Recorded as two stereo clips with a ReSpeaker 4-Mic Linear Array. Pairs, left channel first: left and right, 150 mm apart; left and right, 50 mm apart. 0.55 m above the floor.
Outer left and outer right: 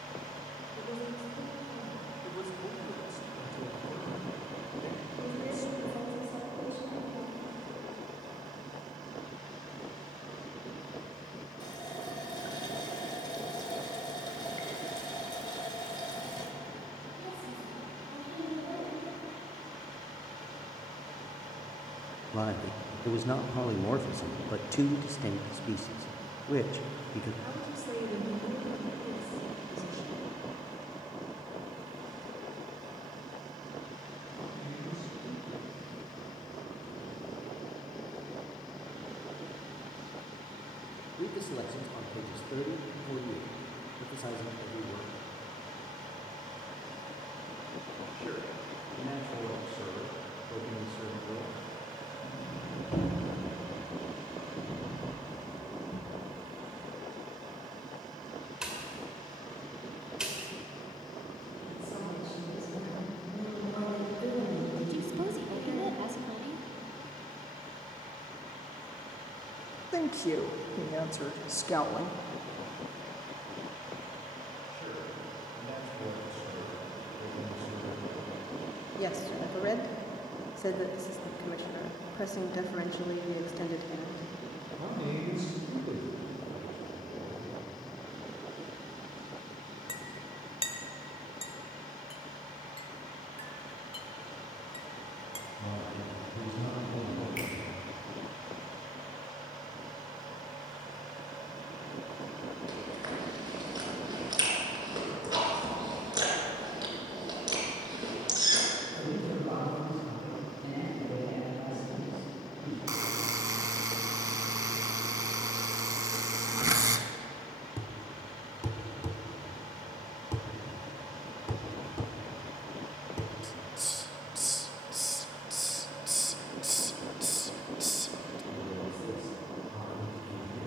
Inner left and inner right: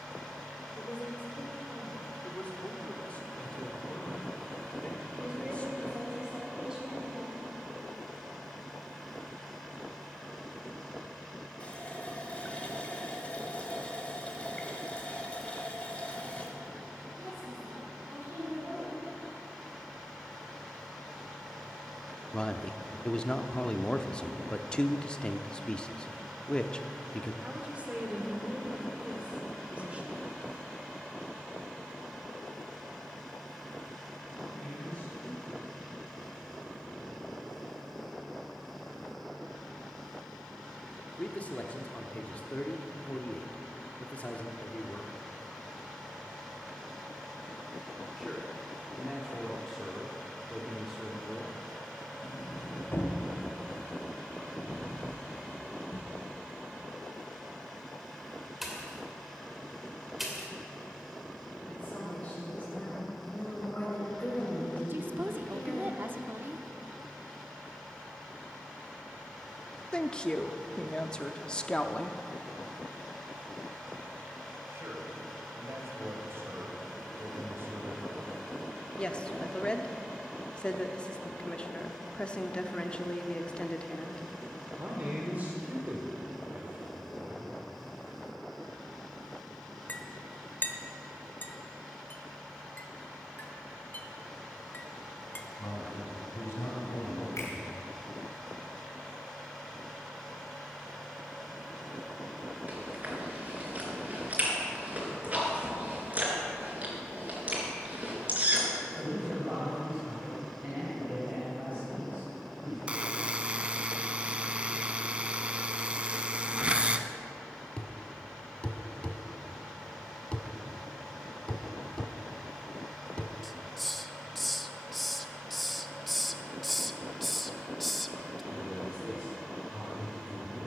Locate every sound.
0.8 s a woman speaking: 40° left (ahead or behind), 1.3 m; by 2.1 s 55° left (ahead or behind), 1.9 m
2.2 s a man speaking: 25° left (ahead or behind), 1.7 m
5.2 s a woman speaking: 15° right (ahead or behind), 4 m
11.6 s a running tap: 30° left (ahead or behind), 2 m
17.2 s a woman speaking: 55° right (ahead or behind), 5 m
22.3 s a man speaking: 20° left (ahead or behind), 0.7 m
27.4 s a woman speaking: 25° right (ahead or behind), 1.8 m
34.3 s a man speaking: 25° left (ahead or behind), 5.5 m
41.2 s a man speaking: 30° left (ahead or behind), 1.1 m
48.2 s a man speaking: 5° right (ahead or behind), 1.4 m
52.2 s a sliding door: 55° left (ahead or behind), 2.5 m
58.6 s a pop: 5° right (ahead or behind), 2.5 m
61.7 s a woman speaking: 30° left (ahead or behind), 3 m
64.9 s a woman speaking: 45° right (ahead or behind), 0.8 m
69.9 s a woman speaking: 20° left (ahead or behind), 0.6 m
74.7 s a man speaking: 55° right (ahead or behind), 2.5 m
79.0 s a woman speaking: 25° left (ahead or behind), 0.9 m
84.8 s a man speaking: 40° right (ahead or behind), 1.7 m
89.9 s a clink: 40° left (ahead or behind), 1.1 m
95.6 s a man speaking: 70° left (ahead or behind), 4 m
97.4 s a finger snap: 75° left (ahead or behind), 4.5 m
102.7 s chewing: 30° right (ahead or behind), 3.5 m
108.9 s a man speaking: 35° right (ahead or behind), 3 m
112.9 s a buzzer: 25° right (ahead or behind), 0.8 m
117.8 s a thud: 20° left (ahead or behind), 1.1 m
123.4 s a hiss: centre (ahead or behind), 0.6 m
128.5 s a man speaking: 35° right (ahead or behind), 5.5 m